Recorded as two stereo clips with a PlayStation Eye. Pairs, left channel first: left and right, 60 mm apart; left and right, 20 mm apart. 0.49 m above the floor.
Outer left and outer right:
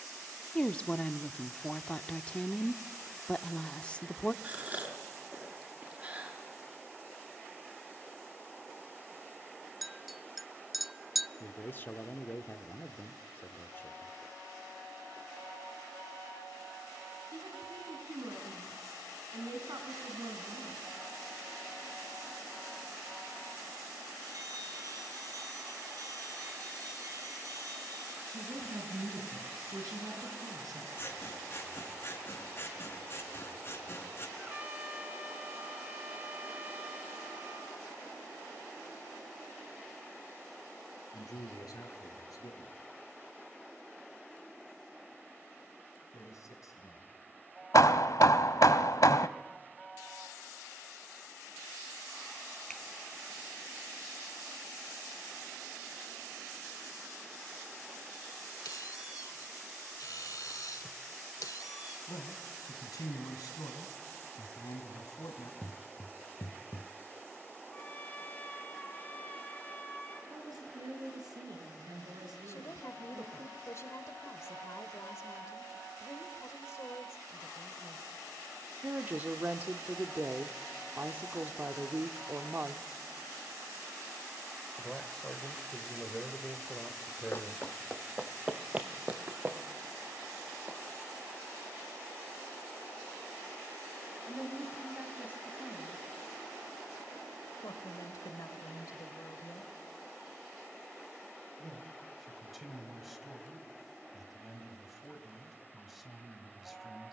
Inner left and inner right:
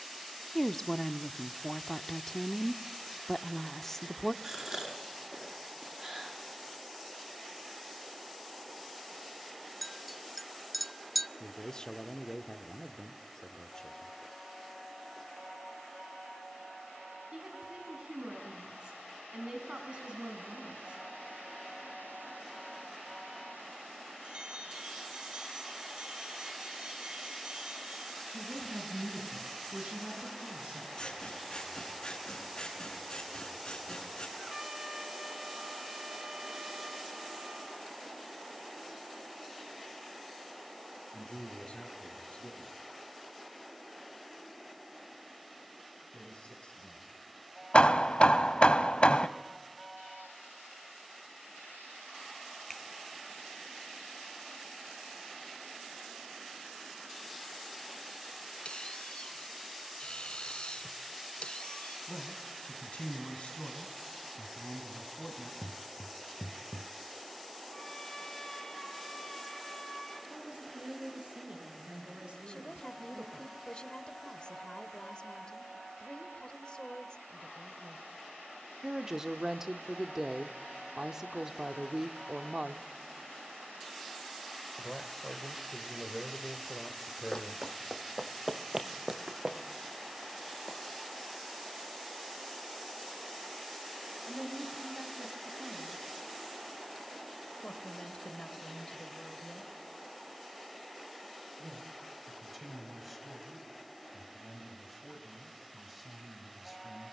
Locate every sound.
0.6 s a woman speaking: 20° left (ahead or behind), 0.7 m
4.4 s a gasp: 25° right (ahead or behind), 6.5 m
9.8 s a clink: centre (ahead or behind), 0.7 m
11.4 s a man speaking: 35° left (ahead or behind), 0.8 m
17.3 s a woman speaking: 65° right (ahead or behind), 5.5 m
24.2 s a bell: 65° right (ahead or behind), 6.5 m
28.2 s a woman speaking: 75° right (ahead or behind), 6 m
30.9 s scissors: 40° left (ahead or behind), 5.5 m
34.4 s a trumpet: 25° right (ahead or behind), 4 m
41.1 s a man speaking: 65° left (ahead or behind), 4.5 m
46.1 s a man speaking: 55° left (ahead or behind), 4.5 m
47.7 s hammering: 65° left (ahead or behind), 1.0 m
52.7 s a finger snap: 15° left (ahead or behind), 3 m
58.6 s a squeak: 65° left (ahead or behind), 0.8 m
62.1 s a man speaking: 75° left (ahead or behind), 3 m
65.6 s footsteps: 20° left (ahead or behind), 1.1 m; by 66.9 s 45° left (ahead or behind), 0.9 m
67.7 s a trumpet: 20° left (ahead or behind), 5 m
70.3 s a woman speaking: 85° right, 6.5 m
72.5 s a woman speaking: 50° left (ahead or behind), 1.7 m
78.8 s a woman speaking: 30° right (ahead or behind), 1.1 m
84.8 s a man speaking: 5° left (ahead or behind), 1.9 m
87.3 s running footsteps: 35° left (ahead or behind), 1.1 m; by 90.8 s 40° right (ahead or behind), 4.5 m
94.3 s a woman speaking: 25° right (ahead or behind), 3.5 m
97.6 s a woman speaking: 60° left (ahead or behind), 2.5 m
101.6 s a man speaking: 5° right (ahead or behind), 3.5 m